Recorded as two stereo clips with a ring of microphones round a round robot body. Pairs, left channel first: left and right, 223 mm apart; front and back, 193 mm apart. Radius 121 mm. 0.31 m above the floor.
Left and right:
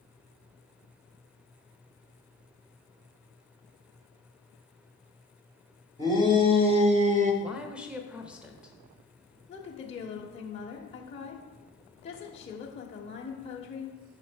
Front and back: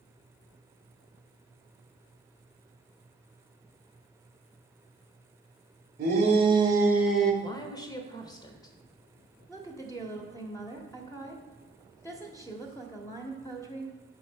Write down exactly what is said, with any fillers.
Why was she a Protestant? Look at the dear little thing, Mother, I cried. Doesn't she look like a line of poetry?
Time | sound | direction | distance
6.0 | a shout | 155° right | 1.7 m
7.4 | a woman speaking | 15° right | 0.9 m
9.5 | a woman speaking | 60° left | 1.4 m